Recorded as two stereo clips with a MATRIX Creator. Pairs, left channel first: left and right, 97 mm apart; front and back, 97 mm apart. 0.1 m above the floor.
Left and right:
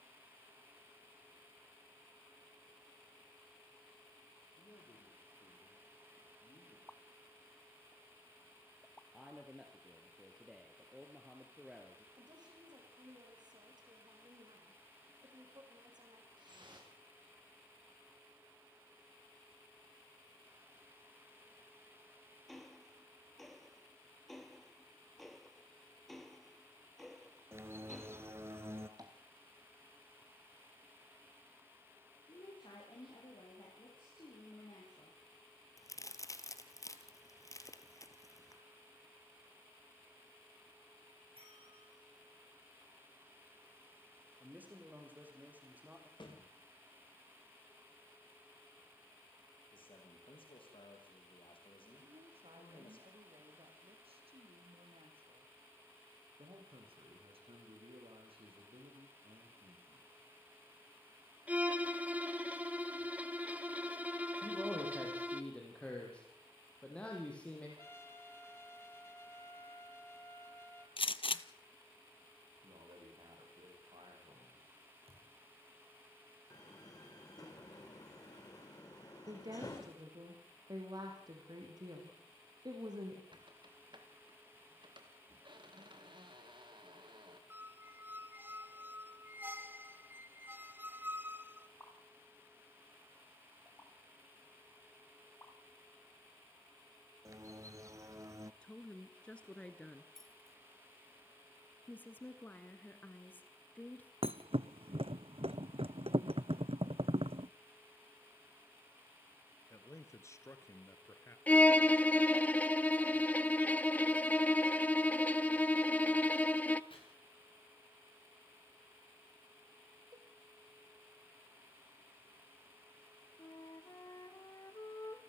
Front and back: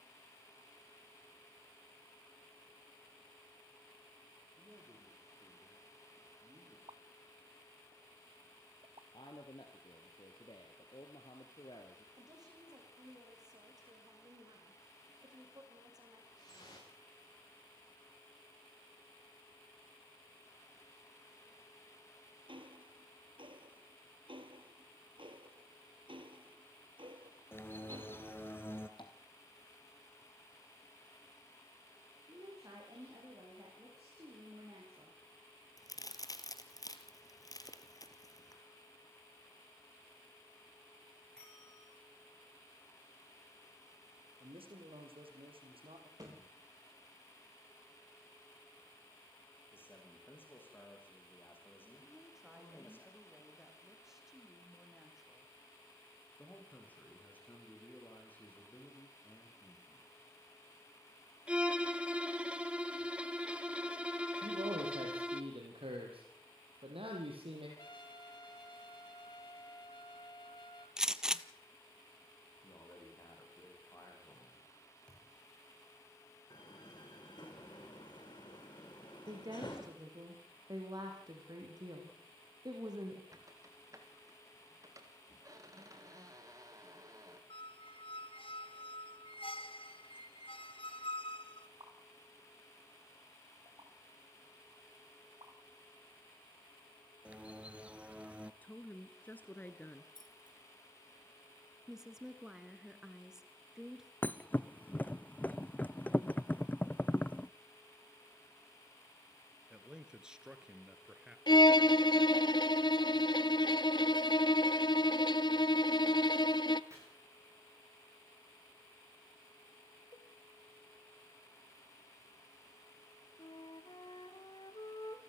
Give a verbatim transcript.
I never met the girl before today, but old Mohammed Ferrero... Additions of any other sort to volume one. If you put notes on it. You may try any other way that looks to you more natural. And Mister Malone's resignation is not the seven principal strategies of the asterism. You may try any other way that looks to you more natural. The whole country has come to realize his ability and influence. You've always had speed and curves, but now you seem it. You already had a good fire home. They danced a little. They laughed a great deal. It was an... told him just what I'd done. Missus McGuire, her eyes dreamed. At length it struck him that perhaps...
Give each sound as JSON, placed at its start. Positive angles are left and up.
{"t": 4.6, "sound": "a man speaking", "azimuth_deg": 115, "distance_m": 5.5}
{"t": 6.9, "sound": "a pop", "azimuth_deg": 165, "distance_m": 0.6}
{"t": 9.1, "sound": "a man speaking", "azimuth_deg": -10, "distance_m": 2.0}
{"t": 12.2, "sound": "a woman speaking", "azimuth_deg": -130, "distance_m": 6.5}
{"t": 16.4, "sound": "dripping", "azimuth_deg": -45, "distance_m": 9.0}
{"t": 22.5, "sound": "ticking", "azimuth_deg": 180, "distance_m": 1.6}
{"t": 27.5, "sound": "a bird", "azimuth_deg": -50, "distance_m": 1.5}
{"t": 29.0, "sound": "tapping", "azimuth_deg": -35, "distance_m": 3.5}
{"t": 32.3, "sound": "a woman speaking", "azimuth_deg": 130, "distance_m": 7.0}
{"t": 35.8, "sound": "a crack", "azimuth_deg": 45, "distance_m": 1.8}
{"t": 41.4, "sound": "a bell", "azimuth_deg": -85, "distance_m": 10.0}
{"t": 44.4, "sound": "a man speaking", "azimuth_deg": -160, "distance_m": 5.5}
{"t": 46.2, "sound": "a thud", "azimuth_deg": 130, "distance_m": 8.5}
{"t": 49.7, "sound": "a man speaking", "azimuth_deg": 70, "distance_m": 6.0}
{"t": 52.0, "sound": "a woman speaking", "azimuth_deg": -95, "distance_m": 5.5}
{"t": 56.4, "sound": "a man speaking", "azimuth_deg": -75, "distance_m": 6.0}
{"t": 61.5, "sound": "a violin", "azimuth_deg": -125, "distance_m": 1.2}
{"t": 64.4, "sound": "a man speaking", "azimuth_deg": 170, "distance_m": 4.5}
{"t": 67.8, "sound": "a trumpet", "azimuth_deg": 30, "distance_m": 1.7}
{"t": 71.0, "sound": "a gunshot", "azimuth_deg": 95, "distance_m": 0.9}
{"t": 72.6, "sound": "a man speaking", "azimuth_deg": -60, "distance_m": 10.0}
{"t": 75.1, "sound": "a thud", "azimuth_deg": -80, "distance_m": 7.5}
{"t": 76.5, "sound": "a door slam", "azimuth_deg": 40, "distance_m": 5.5}
{"t": 79.3, "sound": "a woman speaking", "azimuth_deg": -135, "distance_m": 4.5}
{"t": 83.3, "sound": "a squeak", "azimuth_deg": -125, "distance_m": 3.5}
{"t": 87.5, "sound": "a squeak", "azimuth_deg": -20, "distance_m": 0.8}
{"t": 91.8, "sound": "a pop", "azimuth_deg": 155, "distance_m": 4.5}
{"t": 97.2, "sound": "a bird", "azimuth_deg": -110, "distance_m": 0.6}
{"t": 98.6, "sound": "a woman speaking", "azimuth_deg": 35, "distance_m": 1.5}
{"t": 100.2, "sound": "keys jangling", "azimuth_deg": 5, "distance_m": 1.1}
{"t": 101.9, "sound": "a woman speaking", "azimuth_deg": 110, "distance_m": 1.4}
{"t": 104.2, "sound": "a thud", "azimuth_deg": -75, "distance_m": 0.5}
{"t": 109.7, "sound": "a man speaking", "azimuth_deg": 105, "distance_m": 1.6}
{"t": 111.5, "sound": "a violin", "azimuth_deg": 20, "distance_m": 0.6}
{"t": 116.9, "sound": "chopping", "azimuth_deg": 120, "distance_m": 9.5}
{"t": 120.1, "sound": "a cowbell", "azimuth_deg": -45, "distance_m": 2.5}
{"t": 123.4, "sound": "a flute", "azimuth_deg": 40, "distance_m": 2.5}